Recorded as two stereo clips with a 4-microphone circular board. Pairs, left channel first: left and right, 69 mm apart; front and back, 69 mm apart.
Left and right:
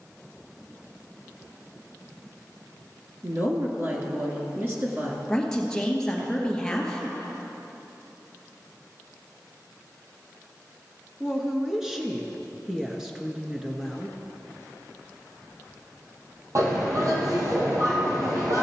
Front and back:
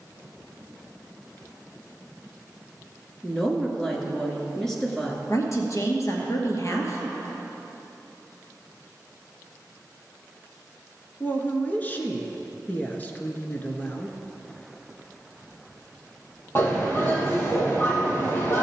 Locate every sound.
3.2 s a woman speaking: 75° right, 2 m
5.3 s a woman speaking: 10° left, 2 m
11.2 s a woman speaking: 20° right, 1.2 m
16.6 s a bird: 55° right, 2.5 m